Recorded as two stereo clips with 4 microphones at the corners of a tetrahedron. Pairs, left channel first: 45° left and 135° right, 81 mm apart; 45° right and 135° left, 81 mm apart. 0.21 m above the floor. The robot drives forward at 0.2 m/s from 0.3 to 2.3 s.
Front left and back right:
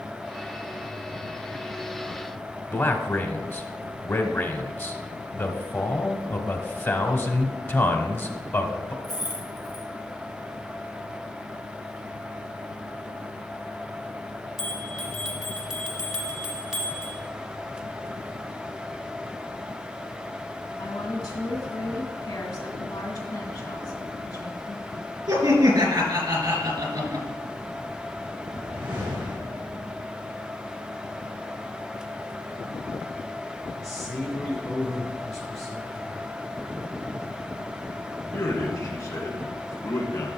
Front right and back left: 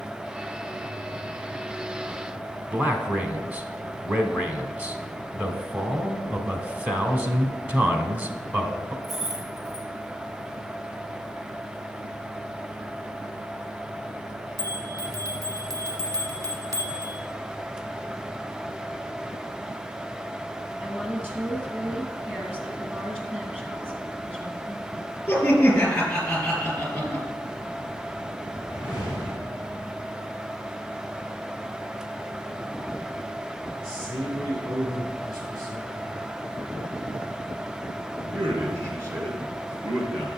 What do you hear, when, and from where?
2.7 s a man speaking: 85° left, 1.1 m
9.0 s keys jangling: 55° left, 2.5 m
14.6 s a bell: 145° left, 1.3 m
20.8 s a woman speaking: 70° left, 2.5 m
25.3 s laughter: 115° right, 3.5 m
28.5 s a whoosh: 150° right, 3.5 m
33.8 s a man speaking: 130° left, 4.5 m
38.3 s a man speaking: 90° left, 2.5 m